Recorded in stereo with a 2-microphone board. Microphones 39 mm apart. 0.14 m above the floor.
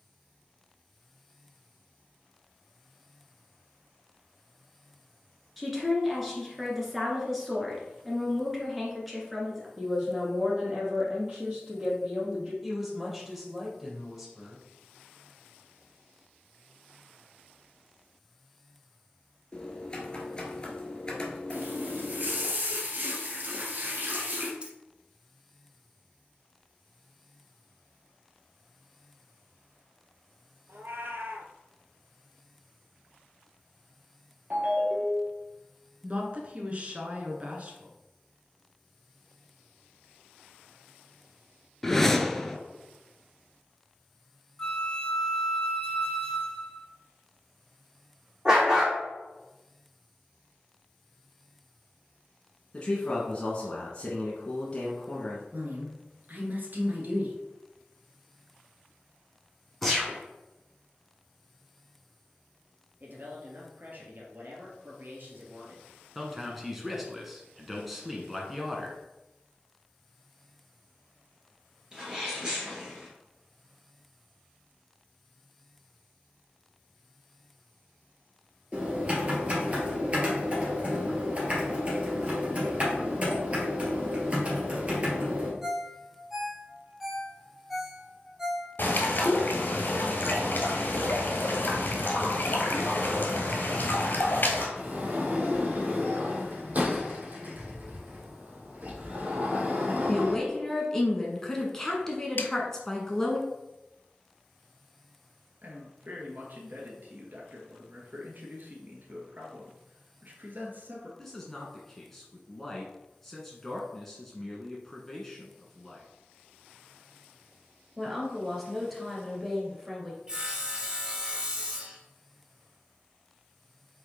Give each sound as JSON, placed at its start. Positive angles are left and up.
{"t": 5.6, "sound": "a woman speaking", "side_deg": -5, "distance_m": 2.0}
{"t": 9.8, "sound": "a woman speaking", "side_deg": -25, "distance_m": 3.0}
{"t": 12.6, "sound": "a woman speaking", "side_deg": 0, "distance_m": 3.0}
{"t": 19.5, "sound": "typing on a keyboard", "side_deg": 20, "distance_m": 1.5}
{"t": 21.5, "sound": "a running tap", "side_deg": -50, "distance_m": 1.8}
{"t": 24.6, "sound": "keys jangling", "side_deg": -25, "distance_m": 1.0}
{"t": 30.7, "sound": "a cat meowing", "side_deg": -70, "distance_m": 0.9}
{"t": 34.5, "sound": "a ringtone", "side_deg": -35, "distance_m": 2.5}
{"t": 36.0, "sound": "a woman speaking", "side_deg": -35, "distance_m": 1.5}
{"t": 41.8, "sound": "a whoosh", "side_deg": 10, "distance_m": 0.6}
{"t": 44.6, "sound": "a flute", "side_deg": 20, "distance_m": 0.6}
{"t": 48.5, "sound": "a dog barking", "side_deg": -20, "distance_m": 3.0}
{"t": 52.7, "sound": "a man speaking", "side_deg": 25, "distance_m": 1.4}
{"t": 55.5, "sound": "a woman speaking", "side_deg": -50, "distance_m": 1.9}
{"t": 59.8, "sound": "a gunshot", "side_deg": 5, "distance_m": 2.5}
{"t": 63.0, "sound": "a man speaking", "side_deg": -55, "distance_m": 2.5}
{"t": 66.2, "sound": "a man speaking", "side_deg": -5, "distance_m": 1.3}
{"t": 71.9, "sound": "a sneeze", "side_deg": -20, "distance_m": 2.0}
{"t": 78.7, "sound": "typing on a keyboard", "side_deg": -30, "distance_m": 2.5}
{"t": 85.6, "sound": "a ringtone", "side_deg": -5, "distance_m": 3.0}
{"t": 88.8, "sound": "a bird", "side_deg": 55, "distance_m": 1.6}
{"t": 94.8, "sound": "a sliding door", "side_deg": -45, "distance_m": 1.8}
{"t": 100.1, "sound": "a woman speaking", "side_deg": 15, "distance_m": 1.4}
{"t": 102.4, "sound": "a snare drum", "side_deg": 55, "distance_m": 0.7}
{"t": 105.6, "sound": "a man speaking", "side_deg": -50, "distance_m": 2.0}
{"t": 111.2, "sound": "a man speaking", "side_deg": 10, "distance_m": 1.2}
{"t": 118.0, "sound": "a woman speaking", "side_deg": 0, "distance_m": 2.5}
{"t": 120.3, "sound": "sawing", "side_deg": -20, "distance_m": 1.5}